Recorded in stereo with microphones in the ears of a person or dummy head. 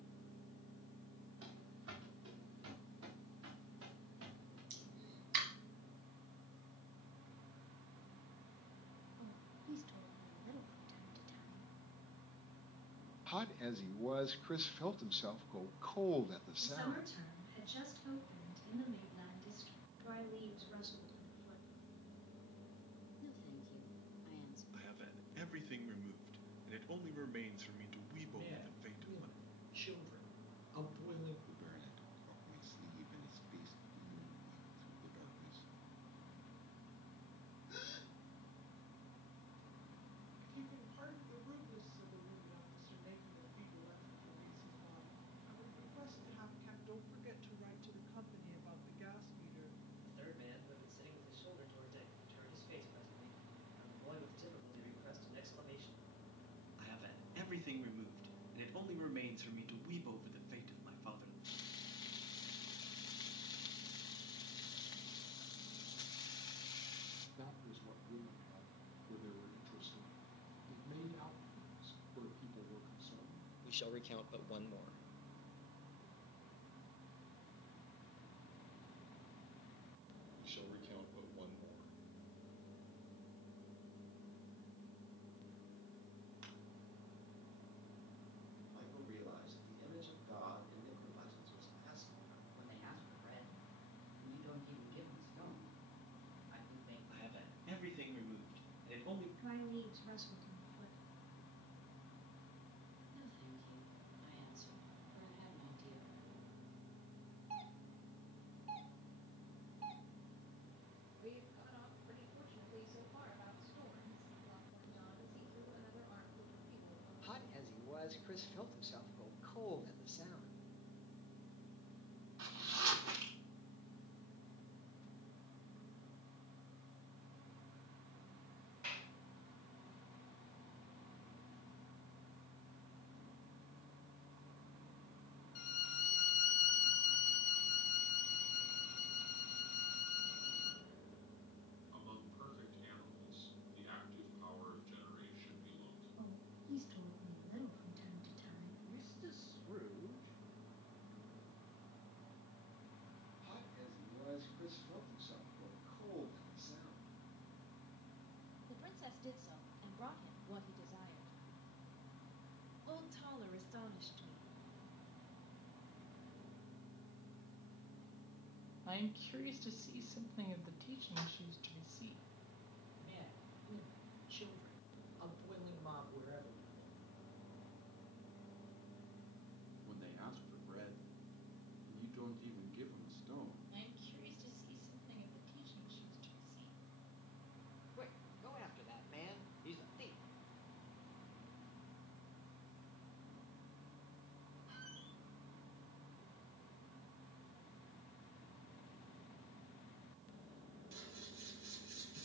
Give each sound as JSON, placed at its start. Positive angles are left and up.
{"t": 1.4, "sound": "running footsteps", "side_deg": -70, "distance_m": 4.0}
{"t": 4.7, "sound": "a pop", "side_deg": -60, "distance_m": 3.5}
{"t": 9.2, "sound": "a woman speaking", "side_deg": -85, "distance_m": 1.6}
{"t": 13.3, "sound": "a man speaking", "side_deg": -5, "distance_m": 0.7}
{"t": 16.6, "sound": "a woman speaking", "side_deg": -75, "distance_m": 7.5}
{"t": 20.0, "sound": "a woman speaking", "side_deg": -90, "distance_m": 3.5}
{"t": 23.2, "sound": "a woman speaking", "side_deg": 75, "distance_m": 1.0}
{"t": 24.7, "sound": "a man speaking", "side_deg": -55, "distance_m": 1.1}
{"t": 28.3, "sound": "a man speaking", "side_deg": -65, "distance_m": 4.5}
{"t": 31.5, "sound": "a man speaking", "side_deg": -55, "distance_m": 2.5}
{"t": 37.7, "sound": "a gasp", "side_deg": 55, "distance_m": 1.2}
{"t": 40.4, "sound": "a woman speaking", "side_deg": -85, "distance_m": 3.0}
{"t": 46.9, "sound": "a woman speaking", "side_deg": -65, "distance_m": 1.9}
{"t": 50.0, "sound": "a man speaking", "side_deg": -80, "distance_m": 4.5}
{"t": 56.8, "sound": "a man speaking", "side_deg": -80, "distance_m": 2.0}
{"t": 61.4, "sound": "frying", "side_deg": 20, "distance_m": 0.6}
{"t": 67.4, "sound": "a man speaking", "side_deg": -25, "distance_m": 2.0}
{"t": 73.6, "sound": "a man speaking", "side_deg": 40, "distance_m": 0.8}
{"t": 80.4, "sound": "a man speaking", "side_deg": -65, "distance_m": 2.0}
{"t": 86.4, "sound": "crushing", "side_deg": -70, "distance_m": 4.5}
{"t": 88.7, "sound": "a man speaking", "side_deg": -85, "distance_m": 6.5}
{"t": 92.5, "sound": "a man speaking", "side_deg": -65, "distance_m": 5.0}
{"t": 97.1, "sound": "a man speaking", "side_deg": -60, "distance_m": 3.0}
{"t": 99.4, "sound": "a woman speaking", "side_deg": -75, "distance_m": 6.5}
{"t": 103.1, "sound": "a woman speaking", "side_deg": -85, "distance_m": 8.0}
{"t": 107.5, "sound": "a doorbell", "side_deg": -30, "distance_m": 0.6}
{"t": 111.2, "sound": "a woman speaking", "side_deg": -60, "distance_m": 2.5}
{"t": 117.2, "sound": "a man speaking", "side_deg": 10, "distance_m": 1.5}
{"t": 122.4, "sound": "a zipper", "side_deg": -80, "distance_m": 2.0}
{"t": 128.8, "sound": "a clap", "side_deg": -45, "distance_m": 1.9}
{"t": 135.6, "sound": "a violin", "side_deg": 70, "distance_m": 1.1}
{"t": 141.9, "sound": "a man speaking", "side_deg": -85, "distance_m": 8.0}
{"t": 146.2, "sound": "a woman speaking", "side_deg": -65, "distance_m": 6.5}
{"t": 148.8, "sound": "a man speaking", "side_deg": -25, "distance_m": 1.0}
{"t": 153.4, "sound": "a man speaking", "side_deg": -70, "distance_m": 3.0}
{"t": 158.7, "sound": "a woman speaking", "side_deg": -20, "distance_m": 1.9}
{"t": 162.9, "sound": "a woman speaking", "side_deg": -50, "distance_m": 1.6}
{"t": 168.8, "sound": "a woman speaking", "side_deg": -15, "distance_m": 1.4}
{"t": 171.2, "sound": "keys jangling", "side_deg": -35, "distance_m": 0.8}
{"t": 173.0, "sound": "a man speaking", "side_deg": -90, "distance_m": 4.0}
{"t": 179.8, "sound": "a man speaking", "side_deg": -85, "distance_m": 3.0}
{"t": 183.7, "sound": "a woman speaking", "side_deg": -65, "distance_m": 5.0}
{"t": 188.0, "sound": "a man speaking", "side_deg": 10, "distance_m": 1.5}
{"t": 194.7, "sound": "a squeak", "side_deg": -80, "distance_m": 6.5}
{"t": 200.9, "sound": "scissors", "side_deg": -65, "distance_m": 1.4}